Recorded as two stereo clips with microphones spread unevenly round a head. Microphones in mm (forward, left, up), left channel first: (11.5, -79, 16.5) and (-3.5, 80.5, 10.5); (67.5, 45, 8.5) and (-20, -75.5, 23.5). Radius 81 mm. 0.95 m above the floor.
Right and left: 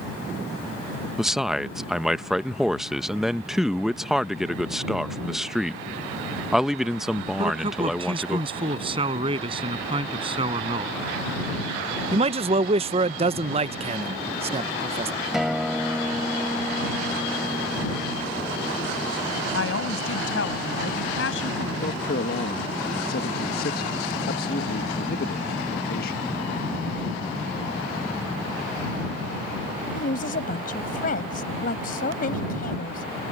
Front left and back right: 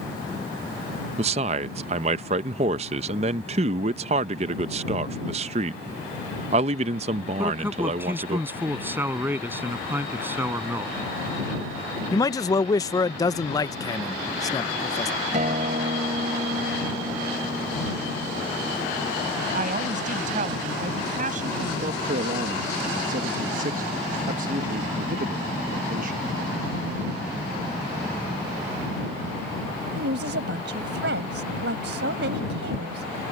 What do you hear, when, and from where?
1.2 s a man speaking: straight behind
7.4 s a man speaking: 155° left
12.1 s a man speaking: 95° left
15.3 s a guitar: 175° right
19.5 s a woman speaking: 90° right
21.8 s a man speaking: 100° right
29.9 s a woman speaking: 125° right